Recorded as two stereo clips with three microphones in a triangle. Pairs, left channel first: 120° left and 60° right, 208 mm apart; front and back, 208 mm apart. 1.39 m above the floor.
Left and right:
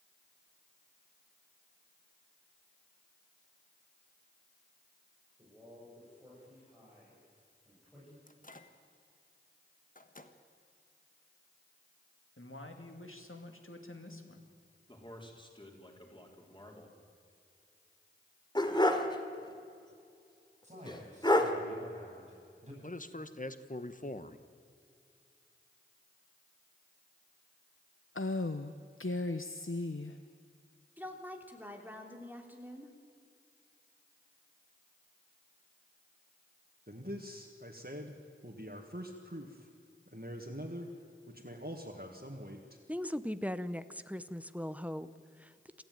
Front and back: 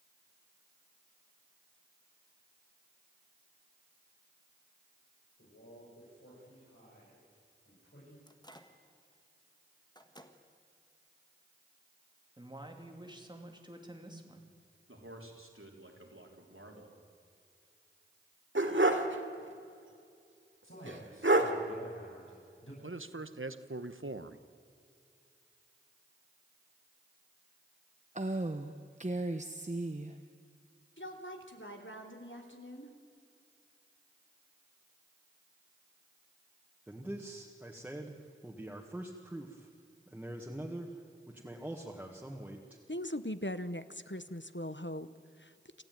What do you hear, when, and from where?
5.4 s a man speaking: 20° left, 6 m; by 8.2 s 25° left, 7.5 m
8.3 s a microwave: 70° left, 1.4 m
12.4 s a man speaking: 110° left, 2.5 m
14.9 s a man speaking: 175° right, 3.5 m
18.6 s a dog barking: 175° right, 1.9 m
20.6 s a man speaking: 5° right, 9.5 m
22.8 s a man speaking: 170° left, 1.1 m
28.1 s a woman speaking: 125° left, 0.8 m
31.0 s a woman speaking: 20° left, 3 m
36.9 s a man speaking: 95° right, 1.7 m
42.9 s a woman speaking: 25° left, 0.8 m